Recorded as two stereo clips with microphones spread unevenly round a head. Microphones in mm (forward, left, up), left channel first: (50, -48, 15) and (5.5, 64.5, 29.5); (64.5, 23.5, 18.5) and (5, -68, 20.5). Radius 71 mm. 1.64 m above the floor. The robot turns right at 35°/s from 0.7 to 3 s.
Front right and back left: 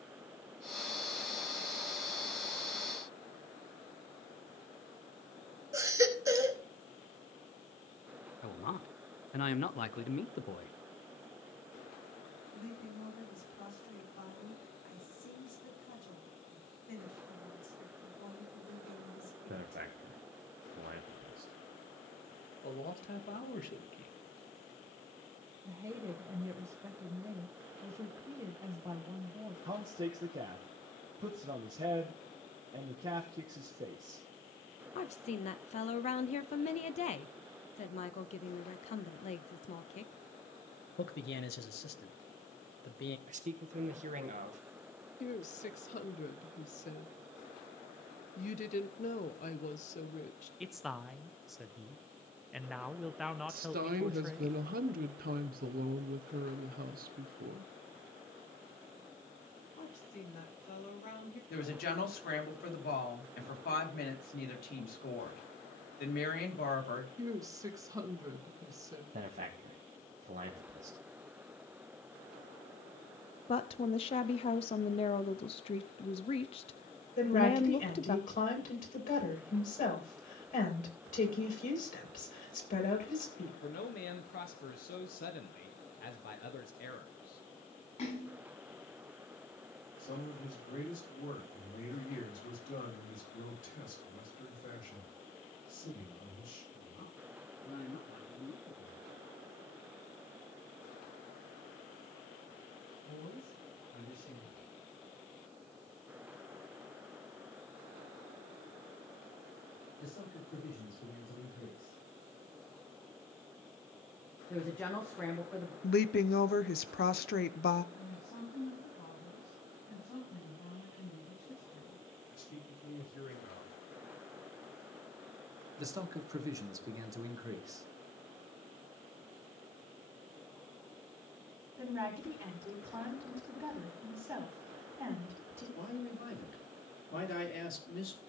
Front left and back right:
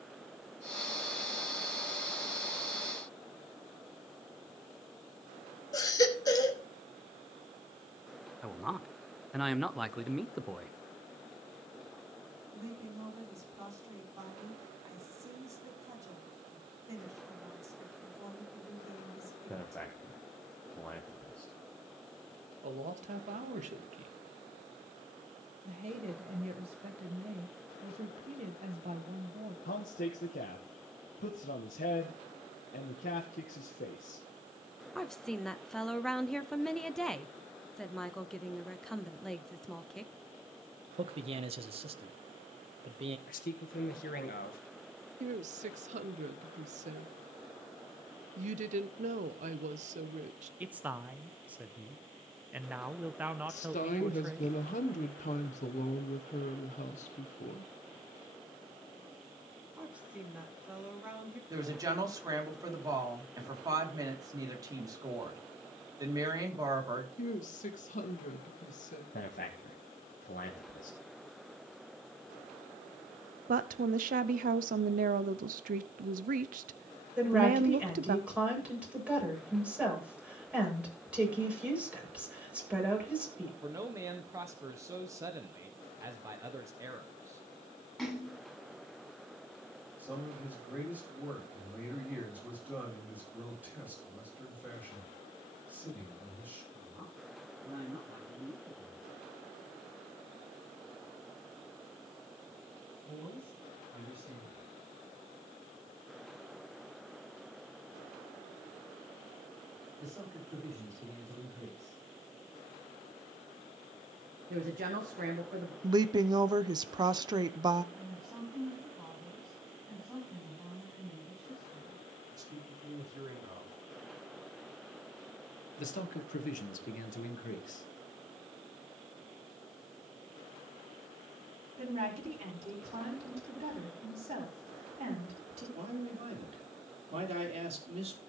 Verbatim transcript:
I will not, and I am not likely to meet the boy. Leaping over his prostrate body, I seized the cudgel and finished the monster before he could regain his feet. Got it back to life fast. A lost half hour should we keep? The hated and yet respected name was repeated as by one voice. Hans takes the calf, puts it on his head, and the calf kicks his face. I've seen that fellow around here for many a day, said Michael, giving the recumbent legs a small kick. Hook began as his assistant, but being speaking from the hearing of. Here's six hundred, he said. You didn't know I was so rich. It's thine, said he. And now wilt thou not help me to a trade? Stein has been a hundred times alone with her in the house before. I've seen that fellow around here. There was a general scramble for the ball, and for five minutes neither team scored. Then Marion Barber. Here's six hundred, he said. Benefactor, philanthropist. But when the shabby house on the narrow little street was reached, then Raggedy Andy about. climbed into the gutter himself, and, taking a few steps, spread out his feet. For no man prospers so suddenly as by others' errors. Some of his greatest work in later years was done in this grotesque Western fashion, sitting on his shoulder. And I'm not like you. Boys, understand. The sacred provisions began to increase. There was a general scramble for the... Leaping over his prostrate body. Something with the fathers, and something down in the history. Speaking from the hearing of. The stock of provisions began to increase. Then Raggedy Andy climbed into the gutter himself, and... To... Why are we invited? Might I ask Miss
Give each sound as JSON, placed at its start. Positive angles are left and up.
{"t": 5.7, "sound": "a baby crying", "azimuth_deg": 90, "distance_m": 1.1}
{"t": 8.4, "sound": "a man speaking", "azimuth_deg": -35, "distance_m": 0.6}
{"t": 12.5, "sound": "a woman speaking", "azimuth_deg": -60, "distance_m": 4.0}
{"t": 19.5, "sound": "a man speaking", "azimuth_deg": 140, "distance_m": 0.9}
{"t": 22.6, "sound": "a man speaking", "azimuth_deg": -105, "distance_m": 1.8}
{"t": 25.6, "sound": "a woman speaking", "azimuth_deg": -175, "distance_m": 1.4}
{"t": 29.6, "sound": "a man speaking", "azimuth_deg": 60, "distance_m": 1.4}
{"t": 35.0, "sound": "a woman speaking", "azimuth_deg": -30, "distance_m": 0.5}
{"t": 41.0, "sound": "a man speaking", "azimuth_deg": -90, "distance_m": 1.0}
{"t": 43.3, "sound": "a man speaking", "azimuth_deg": 80, "distance_m": 1.6}
{"t": 45.2, "sound": "a woman speaking", "azimuth_deg": -115, "distance_m": 0.7}
{"t": 50.6, "sound": "a man speaking", "azimuth_deg": 180, "distance_m": 0.5}
{"t": 53.5, "sound": "a woman speaking", "azimuth_deg": 100, "distance_m": 1.0}
{"t": 59.8, "sound": "a woman speaking", "azimuth_deg": -45, "distance_m": 4.0}
{"t": 61.5, "sound": "a woman speaking", "azimuth_deg": -65, "distance_m": 3.0}
{"t": 67.2, "sound": "a woman speaking", "azimuth_deg": 45, "distance_m": 2.0}
{"t": 69.1, "sound": "a man speaking", "azimuth_deg": 80, "distance_m": 1.2}
{"t": 73.5, "sound": "a woman speaking", "azimuth_deg": -125, "distance_m": 0.5}
{"t": 77.2, "sound": "a woman speaking", "azimuth_deg": -45, "distance_m": 7.5}
{"t": 83.6, "sound": "a man speaking", "azimuth_deg": -60, "distance_m": 1.1}
{"t": 88.0, "sound": "a splash", "azimuth_deg": -35, "distance_m": 9.0}
{"t": 90.0, "sound": "a man speaking", "azimuth_deg": -45, "distance_m": 9.5}
{"t": 96.7, "sound": "a man speaking", "azimuth_deg": -60, "distance_m": 9.0}
{"t": 103.0, "sound": "a woman speaking", "azimuth_deg": -50, "distance_m": 8.0}
{"t": 110.0, "sound": "a man speaking", "azimuth_deg": -60, "distance_m": 4.5}
{"t": 114.5, "sound": "a woman speaking", "azimuth_deg": -150, "distance_m": 1.5}
{"t": 115.8, "sound": "a woman speaking", "azimuth_deg": -70, "distance_m": 0.7}
{"t": 117.9, "sound": "a woman speaking", "azimuth_deg": -35, "distance_m": 8.5}
{"t": 122.3, "sound": "a man speaking", "azimuth_deg": -70, "distance_m": 4.5}
{"t": 125.8, "sound": "a man speaking", "azimuth_deg": 50, "distance_m": 1.7}
{"t": 131.8, "sound": "a woman speaking", "azimuth_deg": -175, "distance_m": 4.5}
{"t": 135.8, "sound": "a man speaking", "azimuth_deg": -95, "distance_m": 4.5}